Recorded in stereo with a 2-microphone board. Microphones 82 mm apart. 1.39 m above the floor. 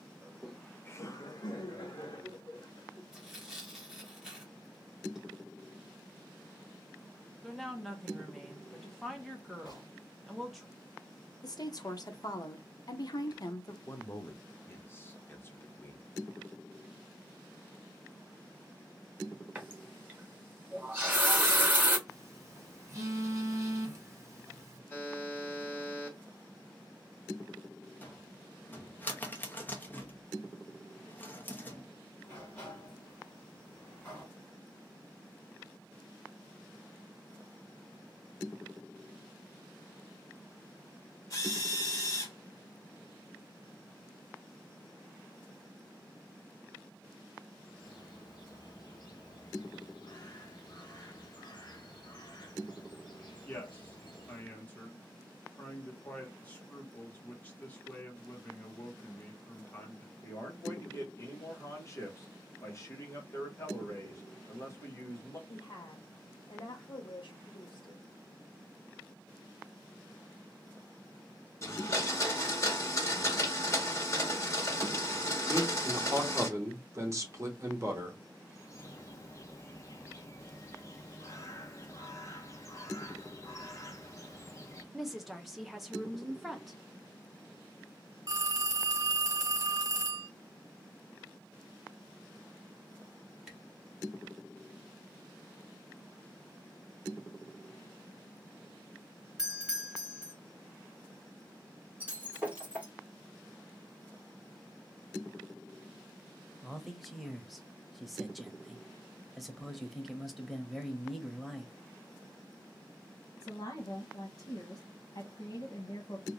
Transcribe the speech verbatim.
So now nothing remains but to find your girl, and we'll try. The state's horse had followed, and behind him the... One moment, yes, answered the queen. Yes, I answered, trying to quiet the scruples which this way of living awoke in me from time to time. We aren't going to get any more Han ships by shooting up their repeller rays unless we use... We have, and at her wish produced it. Heat in a hot oven, then split and butter. Missus Darcy has her rooms in front. All these years, she said gently. I suppose you think it must have been a very meager life. Saliva, like tears, had created and therefore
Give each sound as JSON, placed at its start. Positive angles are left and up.
{"t": 0.2, "sound": "laughter", "side_deg": -15, "distance_m": 0.6}
{"t": 3.1, "sound": "tearing paper", "side_deg": -5, "distance_m": 1.1}
{"t": 7.4, "sound": "a woman speaking", "side_deg": 0, "distance_m": 1.0}
{"t": 9.7, "sound": "a gunshot", "side_deg": 55, "distance_m": 1.5}
{"t": 11.4, "sound": "a woman speaking", "side_deg": 55, "distance_m": 0.6}
{"t": 13.9, "sound": "a man speaking", "side_deg": 30, "distance_m": 0.5}
{"t": 19.6, "sound": "a running tap", "side_deg": -20, "distance_m": 0.8}
{"t": 22.1, "sound": "a phone buzzing", "side_deg": -40, "distance_m": 1.8}
{"t": 24.9, "sound": "a buzzer", "side_deg": 25, "distance_m": 1.9}
{"t": 28.0, "sound": "a cupboard door", "side_deg": 20, "distance_m": 0.7}
{"t": 32.2, "sound": "a sliding door", "side_deg": 15, "distance_m": 2.0}
{"t": 41.3, "sound": "a drill", "side_deg": 40, "distance_m": 1.7}
{"t": 47.6, "sound": "a bird", "side_deg": 65, "distance_m": 1.1}
{"t": 53.4, "sound": "a man speaking", "side_deg": 20, "distance_m": 1.3}
{"t": 60.2, "sound": "a man speaking", "side_deg": 35, "distance_m": 1.2}
{"t": 65.5, "sound": "a woman speaking", "side_deg": 80, "distance_m": 1.2}
{"t": 71.6, "sound": "a blender", "side_deg": 35, "distance_m": 1.6}
{"t": 75.5, "sound": "a man speaking", "side_deg": -35, "distance_m": 0.9}
{"t": 78.5, "sound": "a bird", "side_deg": 40, "distance_m": 0.6}
{"t": 84.9, "sound": "a woman speaking", "side_deg": 0, "distance_m": 0.6}
{"t": 88.3, "sound": "a phone ringing", "side_deg": -45, "distance_m": 0.6}
{"t": 93.5, "sound": "a camera shutter", "side_deg": -5, "distance_m": 0.9}
{"t": 99.4, "sound": "a doorbell", "side_deg": -10, "distance_m": 0.8}
{"t": 102.0, "sound": "breaking glass", "side_deg": -20, "distance_m": 1.3}
{"t": 106.6, "sound": "a man speaking", "side_deg": 0, "distance_m": 0.7}
{"t": 113.4, "sound": "a woman speaking", "side_deg": 60, "distance_m": 0.9}